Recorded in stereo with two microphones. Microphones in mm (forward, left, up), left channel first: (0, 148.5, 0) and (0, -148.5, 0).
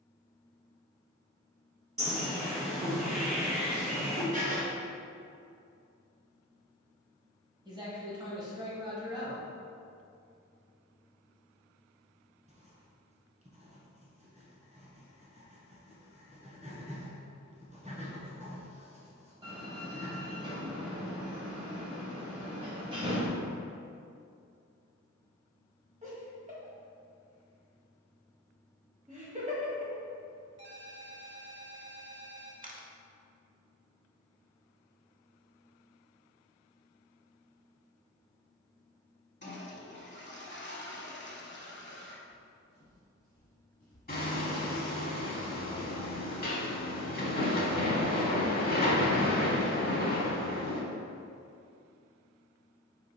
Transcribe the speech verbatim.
He's actually trying to strike Roger out.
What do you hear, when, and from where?
2.0 s a bird: 50° right (ahead or behind), 2.0 m
4.3 s writing: 25° right (ahead or behind), 2.0 m
7.7 s a man speaking: 15° right (ahead or behind), 1.2 m
12.5 s writing: 25° right (ahead or behind), 1.0 m
19.4 s a door slam: 15° right (ahead or behind), 1.0 m
26.0 s laughter: 25° right (ahead or behind), 1.2 m
30.6 s a ringtone: 40° right (ahead or behind), 0.9 m
32.6 s a camera shutter: 30° right (ahead or behind), 0.6 m
39.4 s a toilet flushing: 40° left (ahead or behind), 0.7 m
42.3 s footsteps: 40° left (ahead or behind), 1.1 m; by 44.0 s 25° left (ahead or behind), 2.5 m
44.1 s hammering: 30° left (ahead or behind), 0.7 m